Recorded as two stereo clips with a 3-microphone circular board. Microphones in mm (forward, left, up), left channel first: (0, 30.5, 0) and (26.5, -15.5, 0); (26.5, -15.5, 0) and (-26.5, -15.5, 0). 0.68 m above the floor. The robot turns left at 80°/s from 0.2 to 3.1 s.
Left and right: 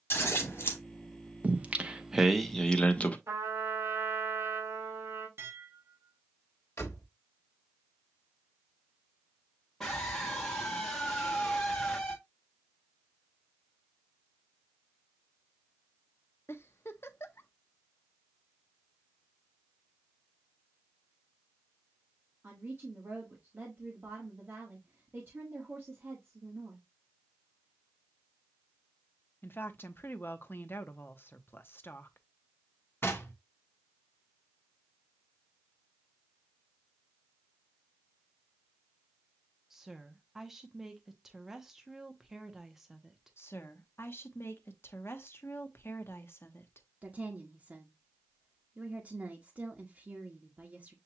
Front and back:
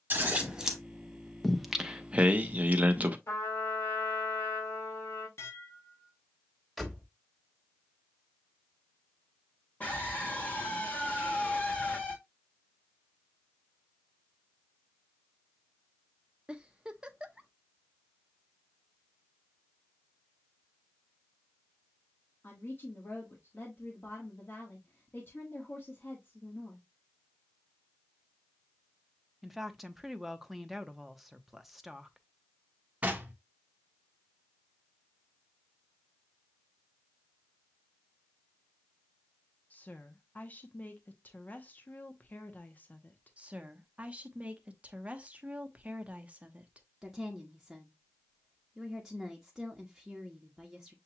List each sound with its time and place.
0.1 s scissors: 145° left, 1.3 m; by 0.8 s 100° left, 1.3 m
1.4 s singing: 75° right, 0.6 m; by 3.2 s 150° left, 0.6 m
3.3 s a trumpet: 30° right, 4 m
5.4 s dishes clattering: 25° right, 1.1 m
6.8 s a door slam: 90° left, 1.6 m
9.8 s a scream: 40° left, 1.6 m
16.5 s a giggle: 115° left, 0.6 m
22.4 s a woman speaking: 30° right, 1.3 m
29.4 s a woman speaking: 95° left, 0.7 m
33.0 s knocking: 130° left, 1.0 m
39.7 s a woman speaking: 20° left, 0.7 m
43.4 s a woman speaking: 125° left, 0.8 m
47.0 s a woman speaking: 95° right, 0.9 m